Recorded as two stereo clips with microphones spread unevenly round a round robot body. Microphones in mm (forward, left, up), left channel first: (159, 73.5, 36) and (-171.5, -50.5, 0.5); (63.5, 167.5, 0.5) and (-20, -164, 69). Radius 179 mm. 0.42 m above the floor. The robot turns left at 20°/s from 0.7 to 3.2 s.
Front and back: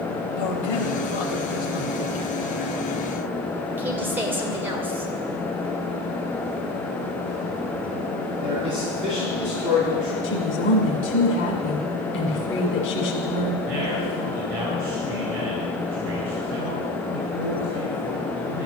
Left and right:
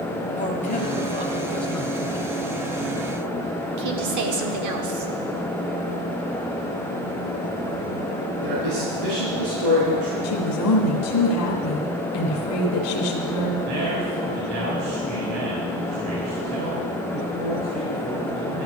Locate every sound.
0.4 s a man speaking: 10° left, 2 m; by 2.3 s 20° right, 2 m
3.8 s a woman speaking: 85° right, 1.7 m
8.4 s a man speaking: 85° right, 5 m
10.2 s a woman speaking: 75° left, 1.9 m
13.7 s a man speaking: 155° right, 4.5 m